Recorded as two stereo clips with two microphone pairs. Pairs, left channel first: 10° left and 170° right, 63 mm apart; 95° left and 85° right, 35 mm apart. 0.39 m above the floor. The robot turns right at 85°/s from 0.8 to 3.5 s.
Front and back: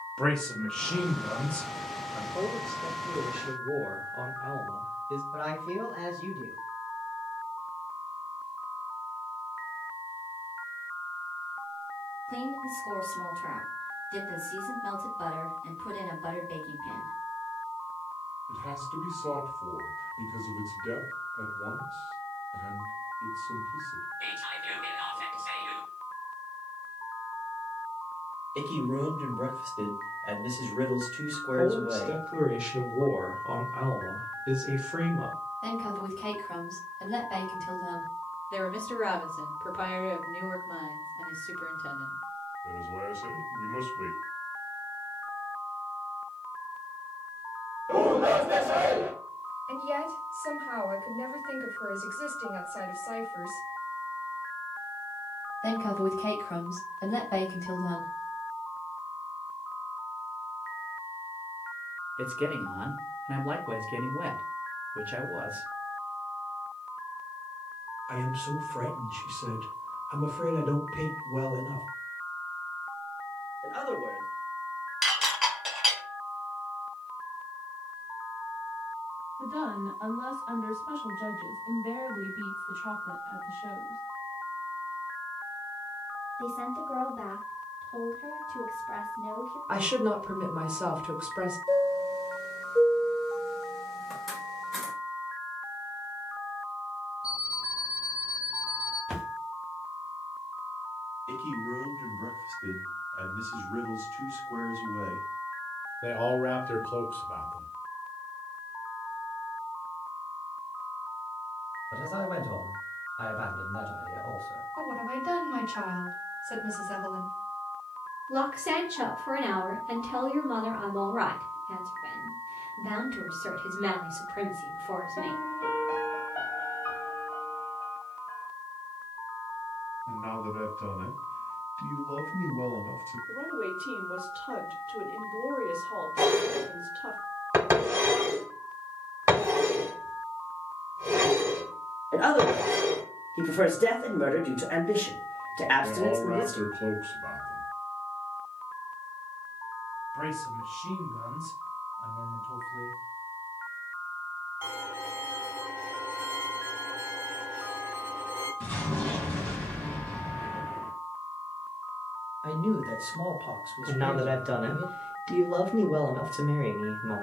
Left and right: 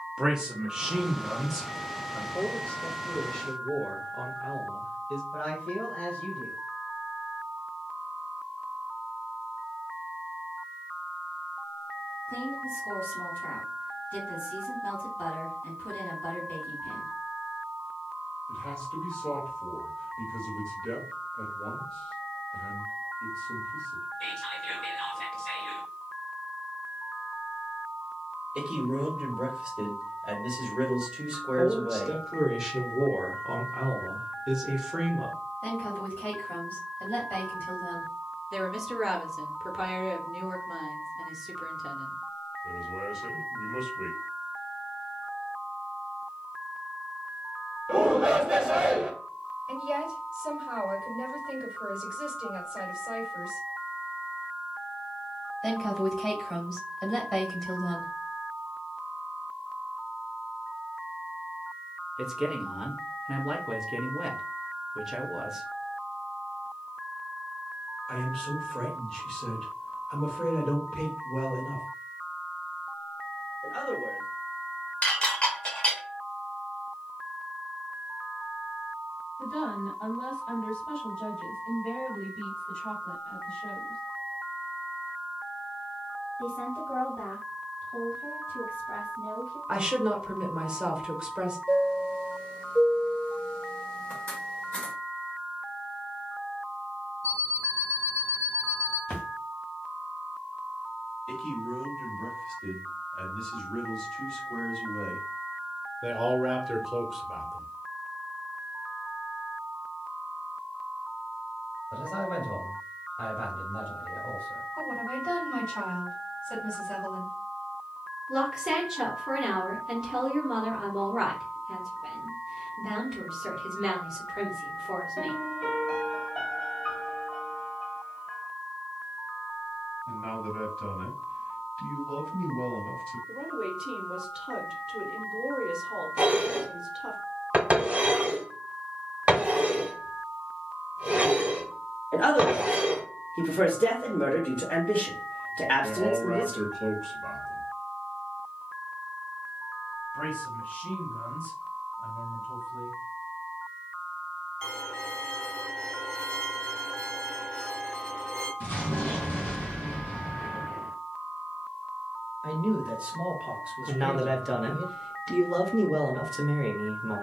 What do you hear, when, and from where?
0.2 s a man speaking: 50° right, 1.0 m; by 2.2 s 75° left, 1.0 m
2.3 s a man speaking: 60° left, 1.5 m; by 5.2 s 155° left, 1.5 m
5.3 s a man speaking: 130° left, 1.5 m
12.3 s a woman speaking: 75° left, 3 m
18.5 s a man speaking: 110° left, 1.4 m
24.2 s whispering: 145° left, 1.7 m
28.6 s a man speaking: 145° right, 1.4 m
31.6 s a man speaking: 150° right, 1.1 m
35.6 s a woman speaking: 90° left, 2 m
38.5 s a woman speaking: 5° right, 0.8 m
42.6 s a man speaking: 165° right, 1.7 m
47.9 s a shout: 145° right, 1.4 m
49.7 s a woman speaking: 150° right, 1.8 m
55.6 s a woman speaking: 15° left, 1.7 m
62.2 s a man speaking: 150° right, 0.9 m
68.1 s a man speaking: 120° left, 1.4 m
73.6 s a man speaking: 125° left, 1.0 m
75.0 s dishes clattering: 105° left, 1.0 m
79.4 s a woman speaking: 150° left, 2 m
86.4 s a woman speaking: 100° left, 2 m
89.7 s a woman speaking: 120° right, 1.1 m
91.7 s a chime: 105° left, 1.6 m
97.2 s an alarm clock: 120° left, 0.6 m
99.1 s a splash: 110° left, 1.9 m
101.3 s a man speaking: 150° left, 2 m
106.0 s a man speaking: 10° right, 0.9 m
111.9 s a man speaking: 65° left, 3 m
114.8 s a woman speaking: 130° left, 2 m
118.3 s a woman speaking: 160° right, 1.2 m
125.2 s a piano: 30° left, 1.1 m
130.1 s a man speaking: 55° left, 2.5 m
133.3 s a woman speaking: 140° right, 1.0 m
136.2 s dishes clattering: 135° right, 1.4 m
142.1 s a man speaking: 70° left, 2.5 m
145.8 s a man speaking: 170° left, 1.4 m
150.1 s a man speaking: 100° left, 2.5 m
154.6 s a violin: 150° left, 2.5 m
158.6 s an explosion: 75° left, 3 m
162.4 s a man speaking: 120° right, 1.5 m
163.9 s a man speaking: 170° right, 0.8 m